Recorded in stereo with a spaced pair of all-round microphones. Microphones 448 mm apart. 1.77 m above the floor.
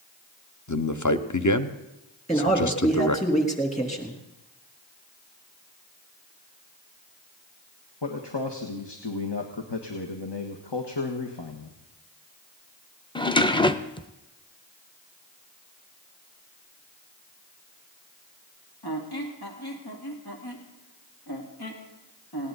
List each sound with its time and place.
0.7 s a man speaking: 40° left (ahead or behind), 1.2 m
2.3 s a man speaking: 15° left (ahead or behind), 3.5 m
8.0 s a man speaking: 65° left (ahead or behind), 1.7 m
13.2 s a drawer: 10° left (ahead or behind), 0.8 m
18.8 s a squeak: 55° left (ahead or behind), 2.5 m